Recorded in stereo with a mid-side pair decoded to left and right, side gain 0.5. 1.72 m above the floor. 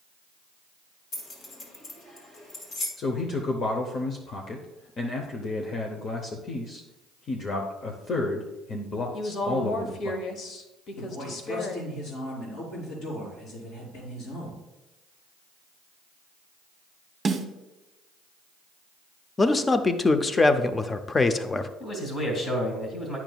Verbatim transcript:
So he took a bottle from his pocket, and after they had had a glass apiece, he dropped a third in blots. He was all, all the more furious because the boy thrust in his arm and opened the door as if it had been his own. Let us not be too extravagant with our praise, however. It was his way of showing that he was my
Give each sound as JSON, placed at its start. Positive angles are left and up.
{"t": 1.1, "sound": "keys jangling", "azimuth_deg": 55, "distance_m": 2.0}
{"t": 3.0, "sound": "a man speaking", "azimuth_deg": 45, "distance_m": 0.9}
{"t": 9.1, "sound": "a woman speaking", "azimuth_deg": 60, "distance_m": 1.2}
{"t": 11.0, "sound": "a man speaking", "azimuth_deg": 70, "distance_m": 3.0}
{"t": 17.2, "sound": "a snare drum", "azimuth_deg": -30, "distance_m": 0.9}
{"t": 19.4, "sound": "a man speaking", "azimuth_deg": 25, "distance_m": 0.6}
{"t": 21.8, "sound": "a man speaking", "azimuth_deg": 40, "distance_m": 2.5}